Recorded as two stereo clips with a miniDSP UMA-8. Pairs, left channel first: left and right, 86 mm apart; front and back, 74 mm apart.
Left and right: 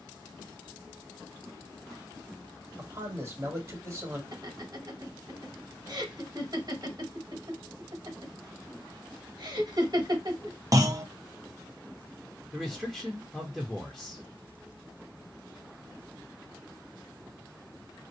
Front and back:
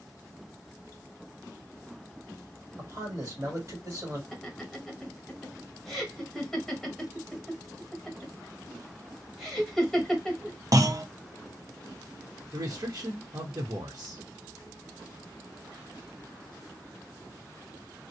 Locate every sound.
2.8 s a man speaking: 135° right, 1.7 m
4.3 s laughter: 85° right, 1.6 m
10.7 s a clunk: 140° right, 0.5 m
12.5 s a man speaking: straight behind, 1.0 m